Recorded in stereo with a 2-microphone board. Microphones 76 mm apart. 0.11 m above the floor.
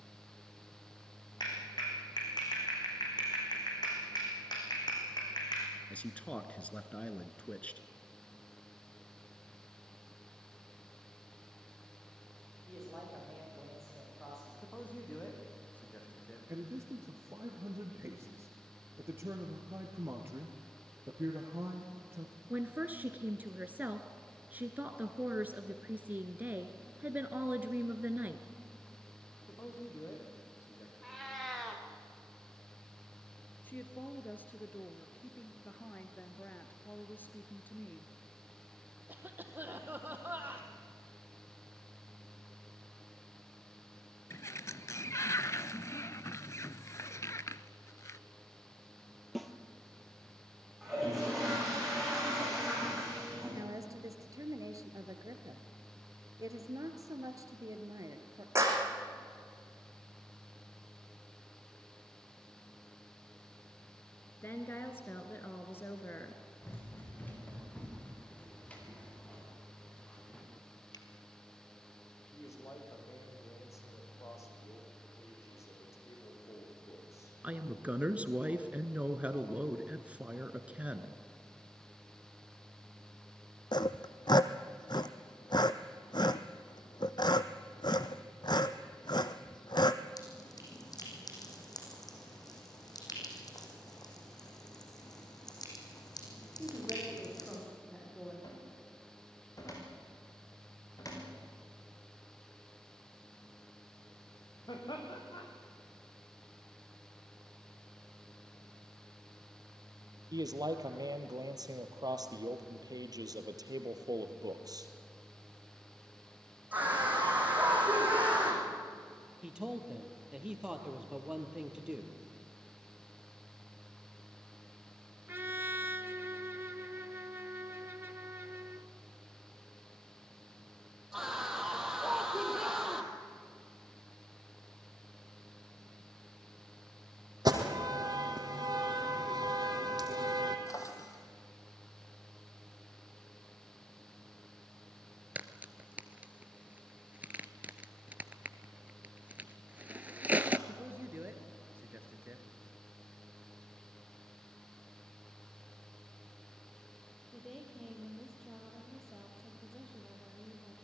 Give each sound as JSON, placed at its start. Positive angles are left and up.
{"t": 1.4, "sound": "a clap", "side_deg": 65, "distance_m": 6.0}
{"t": 5.9, "sound": "a man speaking", "side_deg": 20, "distance_m": 1.1}
{"t": 12.7, "sound": "a man speaking", "side_deg": 5, "distance_m": 9.0}
{"t": 14.6, "sound": "a man speaking", "side_deg": 20, "distance_m": 4.5}
{"t": 16.5, "sound": "a man speaking", "side_deg": -30, "distance_m": 2.5}
{"t": 22.5, "sound": "a woman speaking", "side_deg": -20, "distance_m": 1.2}
{"t": 29.5, "sound": "a man speaking", "side_deg": 40, "distance_m": 4.5}
{"t": 31.0, "sound": "a cat meowing", "side_deg": 0, "distance_m": 4.5}
{"t": 33.6, "sound": "a woman speaking", "side_deg": 25, "distance_m": 1.6}
{"t": 39.1, "sound": "a cough", "side_deg": -25, "distance_m": 3.5}
{"t": 44.3, "sound": "a sliding door", "side_deg": 40, "distance_m": 0.5}
{"t": 49.4, "sound": "a snare drum", "side_deg": 0, "distance_m": 1.3}
{"t": 50.8, "sound": "a toilet flushing", "side_deg": 0, "distance_m": 9.5}
{"t": 53.5, "sound": "a woman speaking", "side_deg": -45, "distance_m": 2.0}
{"t": 58.5, "sound": "a clap", "side_deg": -35, "distance_m": 5.0}
{"t": 64.4, "sound": "a woman speaking", "side_deg": 30, "distance_m": 1.6}
{"t": 66.6, "sound": "running footsteps", "side_deg": 25, "distance_m": 6.0}
{"t": 70.9, "sound": "a finger snap", "side_deg": 60, "distance_m": 1.8}
{"t": 72.3, "sound": "a man speaking", "side_deg": 40, "distance_m": 6.0}
{"t": 77.4, "sound": "a woman speaking", "side_deg": -20, "distance_m": 1.2}
{"t": 83.7, "sound": "sawing", "side_deg": 70, "distance_m": 1.0}
{"t": 90.2, "sound": "dripping", "side_deg": 55, "distance_m": 5.5}
{"t": 96.6, "sound": "a woman speaking", "side_deg": 15, "distance_m": 8.0}
{"t": 98.4, "sound": "a cupboard door", "side_deg": 50, "distance_m": 6.5}
{"t": 104.7, "sound": "laughter", "side_deg": 65, "distance_m": 5.5}
{"t": 110.3, "sound": "a man speaking", "side_deg": -55, "distance_m": 2.5}
{"t": 116.7, "sound": "a scream", "side_deg": -20, "distance_m": 7.0}
{"t": 119.4, "sound": "a man speaking", "side_deg": -10, "distance_m": 3.0}
{"t": 125.3, "sound": "a trumpet", "side_deg": -30, "distance_m": 0.8}
{"t": 131.1, "sound": "a scream", "side_deg": -5, "distance_m": 3.0}
{"t": 137.4, "sound": "an alarm", "side_deg": -60, "distance_m": 3.0}
{"t": 140.7, "sound": "a drawer", "side_deg": 45, "distance_m": 2.5}
{"t": 145.3, "sound": "a crack", "side_deg": -20, "distance_m": 0.9}
{"t": 150.7, "sound": "a man speaking", "side_deg": -25, "distance_m": 2.0}
{"t": 157.3, "sound": "a woman speaking", "side_deg": 5, "distance_m": 3.0}